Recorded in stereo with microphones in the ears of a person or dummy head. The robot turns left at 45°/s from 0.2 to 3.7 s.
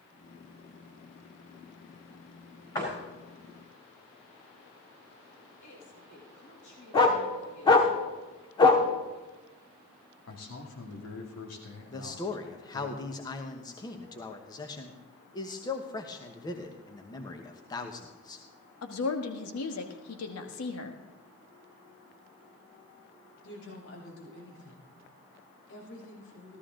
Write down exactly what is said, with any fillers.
I saw from the very first day. The story of how these islands came into our possession is still fresh and vivid in the memory of thousands. Absorbed in his music, he did not see her. Dear John, I will do anything. Everything for you.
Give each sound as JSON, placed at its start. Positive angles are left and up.
{"t": 2.8, "sound": "a door slam", "side_deg": 20, "distance_m": 4.5}
{"t": 5.6, "sound": "a woman speaking", "side_deg": 85, "distance_m": 7.0}
{"t": 6.9, "sound": "a dog barking", "side_deg": 15, "distance_m": 1.0}
{"t": 10.3, "sound": "a man speaking", "side_deg": 75, "distance_m": 2.0}
{"t": 11.9, "sound": "a man speaking", "side_deg": 15, "distance_m": 1.2}
{"t": 18.8, "sound": "a woman speaking", "side_deg": 75, "distance_m": 1.5}
{"t": 23.4, "sound": "a woman speaking", "side_deg": 75, "distance_m": 6.5}